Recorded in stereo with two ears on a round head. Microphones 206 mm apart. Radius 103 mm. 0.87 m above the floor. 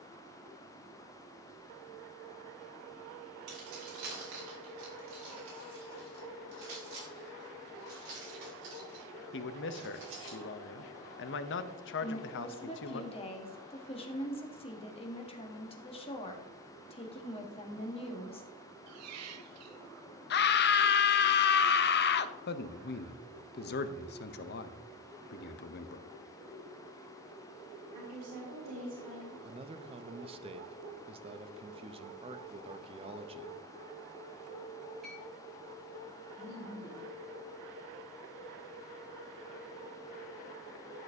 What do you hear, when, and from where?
3.5 s keys jangling: 70° right (ahead or behind), 3 m; by 10.3 s 55° right (ahead or behind), 7.5 m
9.3 s a man speaking: 55° left (ahead or behind), 0.6 m
12.0 s a woman speaking: 25° left (ahead or behind), 1.3 m
18.9 s a squeak: 75° right (ahead or behind), 0.8 m
20.3 s a scream: 45° left (ahead or behind), 0.6 m
22.5 s a man speaking: 45° left (ahead or behind), 0.6 m
27.9 s a woman speaking: 80° right, 2.5 m
29.4 s a man speaking: 25° right (ahead or behind), 0.6 m
35.0 s a clink: centre (ahead or behind), 4 m
36.4 s laughter: 50° right (ahead or behind), 3.5 m